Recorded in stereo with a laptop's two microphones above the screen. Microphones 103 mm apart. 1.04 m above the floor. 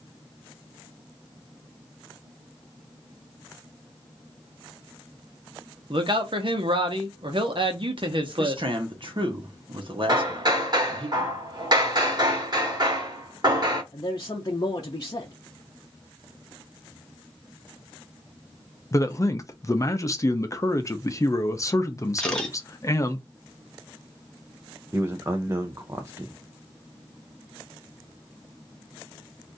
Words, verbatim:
Look out for him, Roddy, or he'll add you to his list. Tristram True was the last one. And there is something more to be said. But at length, the majesty and the courage of the hero asserted themselves, and... he was an unknown quantity.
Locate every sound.
5.9 s a man speaking: 55° right (ahead or behind), 0.9 m
8.4 s a man speaking: 55° right (ahead or behind), 1.1 m
10.1 s hammering: 45° right (ahead or behind), 1.1 m
13.9 s a man speaking: 40° left (ahead or behind), 0.7 m
18.9 s a man speaking: 30° left (ahead or behind), 0.6 m
22.2 s a camera shutter: 10° left (ahead or behind), 1.2 m
24.9 s a man speaking: 30° right (ahead or behind), 0.6 m